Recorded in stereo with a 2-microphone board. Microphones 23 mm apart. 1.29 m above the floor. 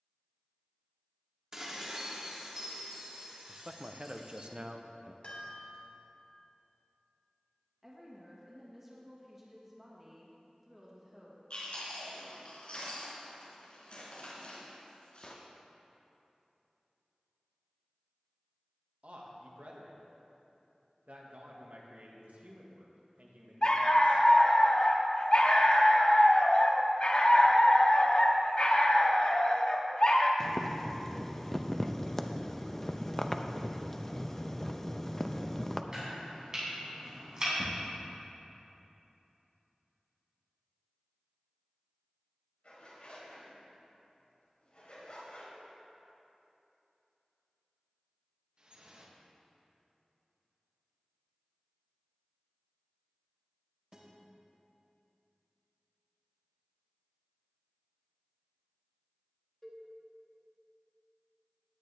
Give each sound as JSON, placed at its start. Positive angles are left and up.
{"t": 1.5, "sound": "dishes clattering", "side_deg": -25, "distance_m": 1.7}
{"t": 3.5, "sound": "a man speaking", "side_deg": -40, "distance_m": 0.8}
{"t": 5.2, "sound": "a chime", "side_deg": 50, "distance_m": 2.5}
{"t": 7.8, "sound": "a woman speaking", "side_deg": -15, "distance_m": 1.8}
{"t": 11.5, "sound": "chewing", "side_deg": 50, "distance_m": 3.5}
{"t": 15.2, "sound": "an explosion", "side_deg": 35, "distance_m": 0.9}
{"t": 19.0, "sound": "a man speaking", "side_deg": -75, "distance_m": 1.7}
{"t": 23.6, "sound": "a dog barking", "side_deg": 45, "distance_m": 0.9}
{"t": 30.4, "sound": "boiling", "side_deg": 15, "distance_m": 0.6}
{"t": 35.9, "sound": "chopping", "side_deg": -30, "distance_m": 4.0}
{"t": 37.6, "sound": "an explosion", "side_deg": 65, "distance_m": 1.8}
{"t": 42.6, "sound": "a zipper", "side_deg": 50, "distance_m": 4.0}
{"t": 48.6, "sound": "dripping", "side_deg": -35, "distance_m": 1.3}
{"t": 53.9, "sound": "a guitar", "side_deg": -30, "distance_m": 2.5}
{"t": 59.6, "sound": "a cowbell", "side_deg": 15, "distance_m": 1.8}